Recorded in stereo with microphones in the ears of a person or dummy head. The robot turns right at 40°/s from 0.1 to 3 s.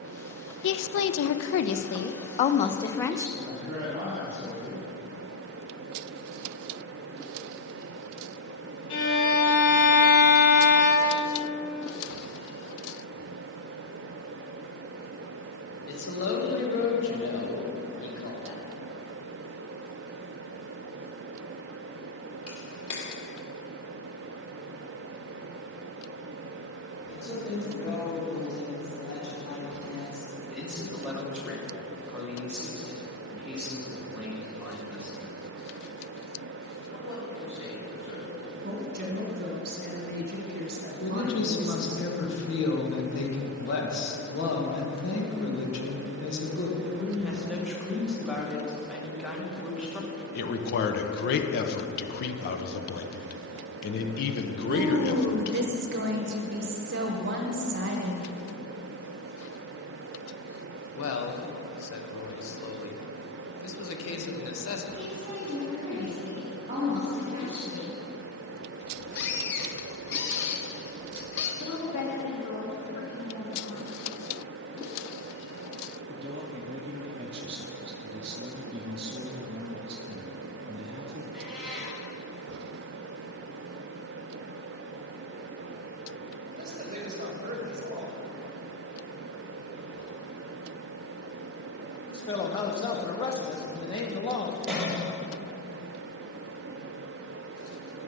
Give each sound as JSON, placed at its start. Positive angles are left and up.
{"t": 0.6, "sound": "a woman speaking", "azimuth_deg": 70, "distance_m": 0.5}
{"t": 3.4, "sound": "a man speaking", "side_deg": -25, "distance_m": 2.5}
{"t": 8.9, "sound": "a violin", "side_deg": 65, "distance_m": 2.0}
{"t": 15.9, "sound": "a man speaking", "side_deg": 85, "distance_m": 1.9}
{"t": 22.5, "sound": "a camera shutter", "side_deg": 35, "distance_m": 2.5}
{"t": 27.1, "sound": "a woman speaking", "side_deg": 75, "distance_m": 3.0}
{"t": 30.5, "sound": "a man speaking", "side_deg": -5, "distance_m": 1.7}
{"t": 36.9, "sound": "a man speaking", "side_deg": 35, "distance_m": 3.5}
{"t": 38.6, "sound": "a woman speaking", "side_deg": -50, "distance_m": 1.4}
{"t": 41.0, "sound": "a man speaking", "side_deg": 75, "distance_m": 1.6}
{"t": 46.8, "sound": "a woman speaking", "side_deg": -5, "distance_m": 1.6}
{"t": 50.4, "sound": "a man speaking", "side_deg": 55, "distance_m": 0.8}
{"t": 54.6, "sound": "a woman speaking", "side_deg": -60, "distance_m": 0.9}
{"t": 61.0, "sound": "a man speaking", "side_deg": 85, "distance_m": 1.1}
{"t": 64.9, "sound": "a woman speaking", "side_deg": -30, "distance_m": 2.0}
{"t": 68.8, "sound": "a squeak", "side_deg": 60, "distance_m": 0.9}
{"t": 71.6, "sound": "a woman speaking", "side_deg": 55, "distance_m": 2.5}
{"t": 76.1, "sound": "a man speaking", "side_deg": -35, "distance_m": 0.6}
{"t": 81.3, "sound": "a cat meowing", "side_deg": -5, "distance_m": 3.0}
{"t": 86.6, "sound": "a woman speaking", "side_deg": -40, "distance_m": 1.4}
{"t": 92.1, "sound": "a man speaking", "side_deg": 25, "distance_m": 1.0}
{"t": 94.7, "sound": "a cough", "side_deg": 0, "distance_m": 1.2}